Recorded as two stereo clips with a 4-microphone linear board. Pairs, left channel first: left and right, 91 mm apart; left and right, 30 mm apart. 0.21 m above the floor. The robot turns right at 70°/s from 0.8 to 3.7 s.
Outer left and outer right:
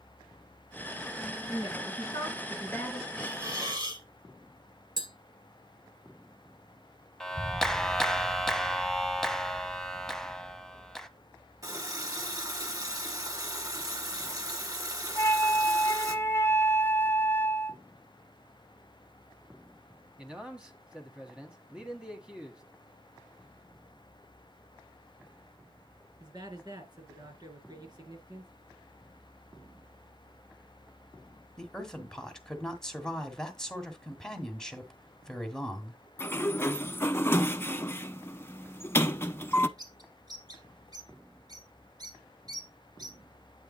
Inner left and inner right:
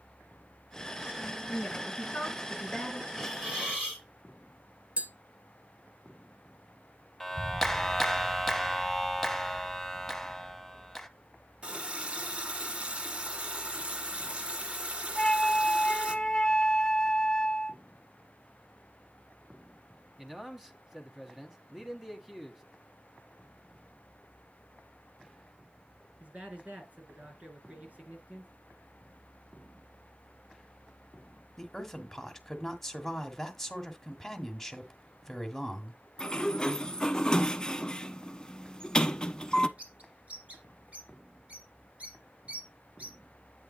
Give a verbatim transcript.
No, if you stop, if you bad. In arms, said the president. Lead in the accused. As bad as that, said the doctor with grave significance. The earthen pot could not survive that sort of companionship very long.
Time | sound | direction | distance
1.5 | a woman speaking | 80° left | 3 m
3.1 | a hiss | 155° right | 2.5 m
5.0 | tapping | 60° right (ahead or behind) | 2 m
7.2 | a clap | 5° left (ahead or behind) | 0.8 m
11.6 | a running tap | 40° right (ahead or behind) | 1.4 m
15.2 | a flute | 25° left (ahead or behind) | 0.7 m
20.2 | a man speaking | 10° right (ahead or behind) | 1.5 m
26.2 | a man speaking | 50° right (ahead or behind) | 3 m
31.6 | a woman speaking | 5° left (ahead or behind) | 1.6 m
36.2 | a sliding door | 25° left (ahead or behind) | 0.7 m
39.8 | a bird | 50° right (ahead or behind) | 2.5 m